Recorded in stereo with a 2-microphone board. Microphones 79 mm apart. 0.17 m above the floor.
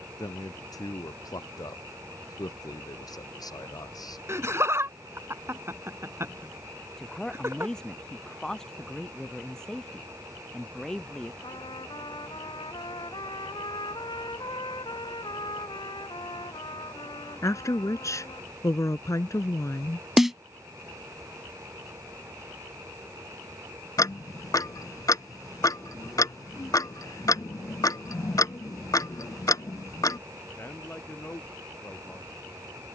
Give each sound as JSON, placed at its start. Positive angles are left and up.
{"t": 0.2, "sound": "a man speaking", "side_deg": 55}
{"t": 4.3, "sound": "laughter", "side_deg": -35}
{"t": 7.0, "sound": "a man speaking", "side_deg": 5}
{"t": 11.4, "sound": "a trumpet", "side_deg": 80}
{"t": 17.4, "sound": "a woman speaking", "side_deg": 45}
{"t": 20.2, "sound": "a snare drum", "side_deg": -5}
{"t": 24.0, "sound": "ticking", "side_deg": 50}
{"t": 30.6, "sound": "a man speaking", "side_deg": 30}